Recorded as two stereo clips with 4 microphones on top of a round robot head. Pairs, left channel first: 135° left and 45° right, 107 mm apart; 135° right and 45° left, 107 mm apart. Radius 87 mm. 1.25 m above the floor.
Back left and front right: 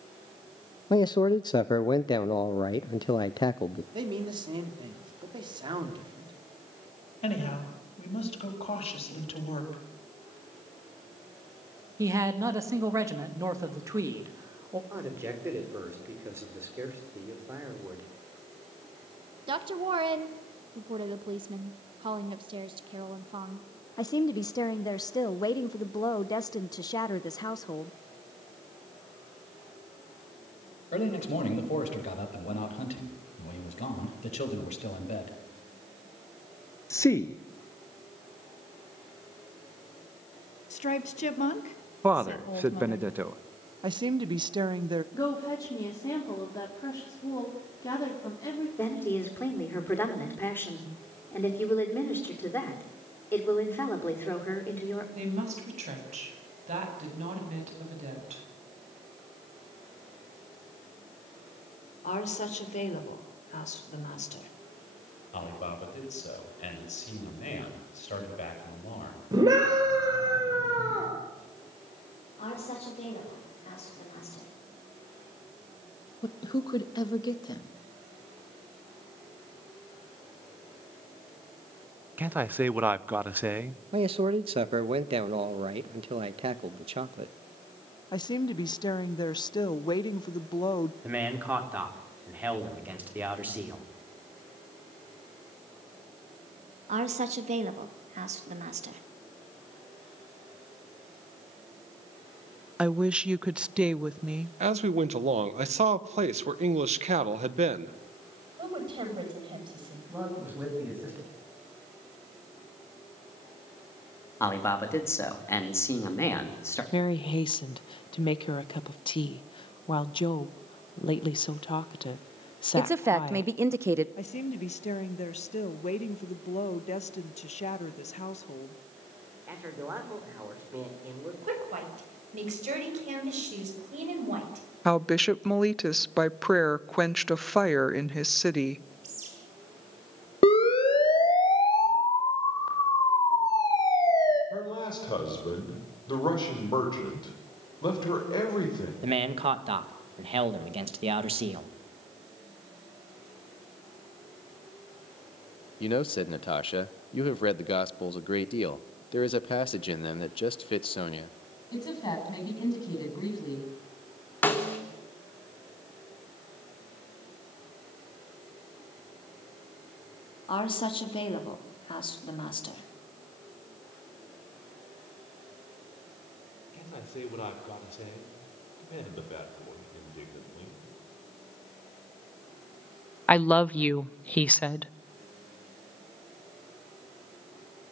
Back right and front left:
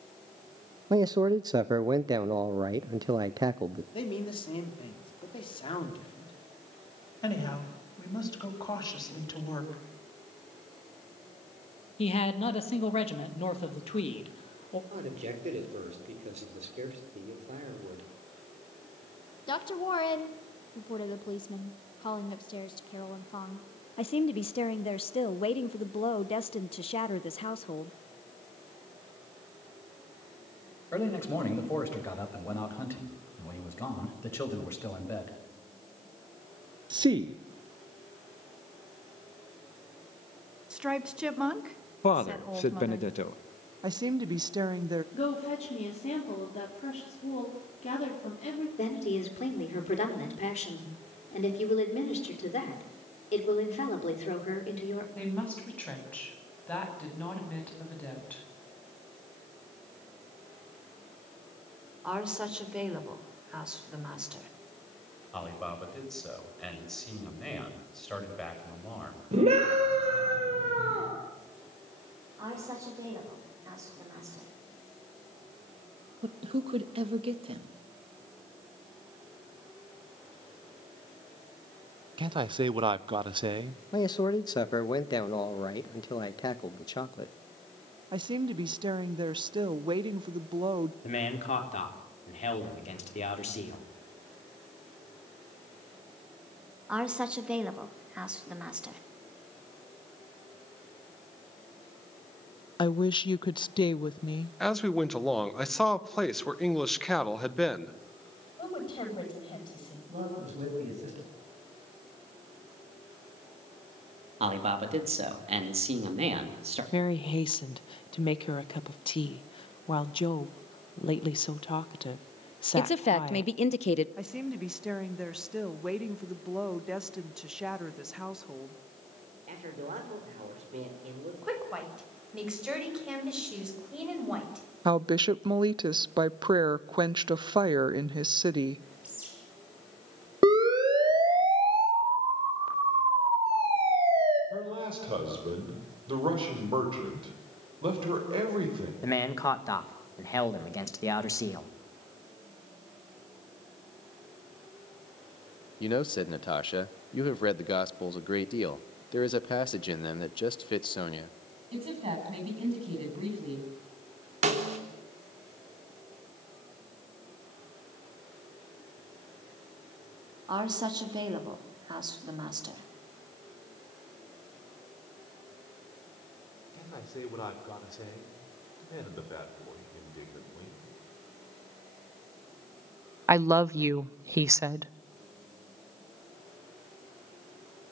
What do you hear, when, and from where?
0.9 s a man speaking: 90° left, 0.6 m
3.9 s a man speaking: 95° right, 3 m
7.2 s a woman speaking: 165° left, 6.5 m
12.0 s a man speaking: 110° right, 2.5 m
14.9 s a man speaking: 25° left, 4.5 m
19.5 s a woman speaking: 90° right, 1.3 m
24.0 s a woman speaking: 170° right, 0.9 m
30.9 s a man speaking: 155° left, 6 m
36.9 s a man speaking: 75° left, 0.8 m
40.7 s a woman speaking: 125° left, 1.9 m
42.0 s a man speaking: 120° right, 1.1 m
43.8 s a woman speaking: 5° right, 1.1 m
45.1 s a woman speaking: 165° right, 3 m
48.8 s a woman speaking: 155° right, 5 m
55.1 s a woman speaking: 60° right, 8.5 m
62.0 s a woman speaking: 125° left, 4 m
65.3 s a man speaking: 135° left, 7.5 m
69.3 s a scream: 10° left, 4.5 m
72.4 s a woman speaking: 100° left, 6 m
76.2 s a man speaking: 80° left, 1.7 m
82.2 s a man speaking: 25° left, 0.8 m
83.9 s a man speaking: 85° right, 1.1 m
88.1 s a woman speaking: 85° left, 0.9 m
91.0 s a man speaking: 120° right, 4 m
96.9 s a woman speaking: 40° right, 2.5 m
102.8 s a woman speaking: 120° right, 0.6 m
104.6 s a man speaking: 50° right, 1.2 m
108.6 s a woman speaking: 90° right, 9 m
110.1 s a man speaking: 25° left, 8.5 m
114.4 s a man speaking: 70° left, 3 m
116.9 s a woman speaking: straight behind, 0.9 m
122.8 s a woman speaking: 115° right, 0.7 m
124.2 s a woman speaking: 130° left, 1.6 m
129.5 s a man speaking: 25° left, 4.5 m
131.4 s a woman speaking: 40° right, 6.5 m
134.8 s a woman speaking: 45° left, 0.6 m
139.0 s a bird: 35° right, 9.5 m
140.4 s a siren: 100° left, 2 m; by 144.4 s 80° left, 5 m
144.5 s a man speaking: 85° left, 6.5 m
149.0 s a man speaking: 75° right, 1.9 m
155.8 s a man speaking: 175° left, 0.7 m
161.7 s a woman speaking: 80° left, 9.5 m
164.4 s a snare drum: 60° left, 4 m
170.5 s a woman speaking: 95° left, 3.5 m
176.7 s a man speaking: 165° left, 4.5 m
183.3 s a woman speaking: 70° left, 0.6 m